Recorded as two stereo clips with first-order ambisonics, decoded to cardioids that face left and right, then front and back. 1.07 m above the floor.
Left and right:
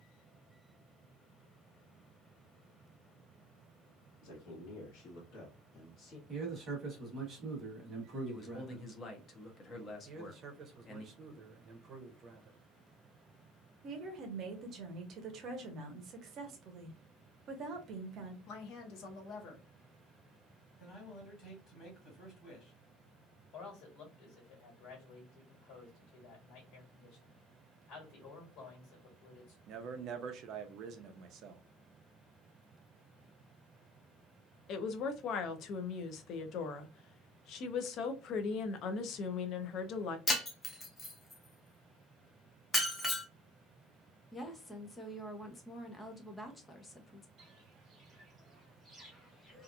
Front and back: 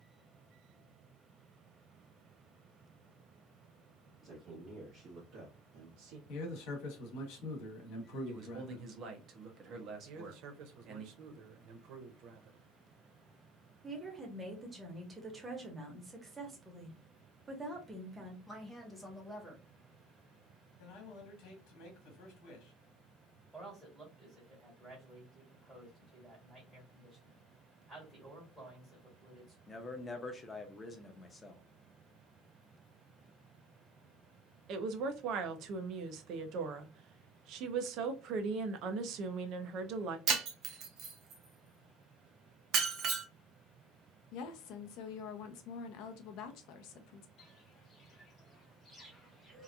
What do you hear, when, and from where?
4.2 s a man speaking: 100° left, 1.6 m; by 6.2 s 165° left, 0.9 m
6.3 s a man speaking: 20° right, 1.0 m
8.3 s a man speaking: 145° left, 0.7 m
10.1 s a man speaking: 150° right, 0.7 m
13.8 s a woman speaking: 110° right, 0.8 m
18.5 s a woman speaking: 85° left, 0.8 m
20.8 s a man speaking: 25° left, 1.6 m
23.5 s a man speaking: 95° left, 1.5 m
29.7 s a man speaking: 70° right, 0.5 m
34.7 s a woman speaking: 135° left, 0.5 m
40.3 s breaking glass: 160° left, 0.7 m
44.3 s a woman speaking: 10° left, 0.6 m
47.4 s footsteps: 40° right, 1.4 m; by 49.7 s 90° left, 1.0 m